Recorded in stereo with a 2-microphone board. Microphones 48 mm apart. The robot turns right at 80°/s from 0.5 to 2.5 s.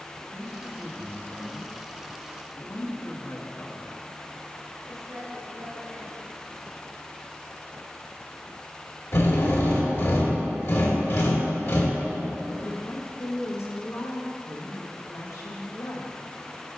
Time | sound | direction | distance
0.3 | a man speaking | 80° right | 1.6 m
4.9 | a woman speaking | 75° right (ahead or behind) | 3.5 m
9.1 | a drill | 65° left (ahead or behind) | 2.5 m
12.6 | a woman speaking | 70° left (ahead or behind) | 1.4 m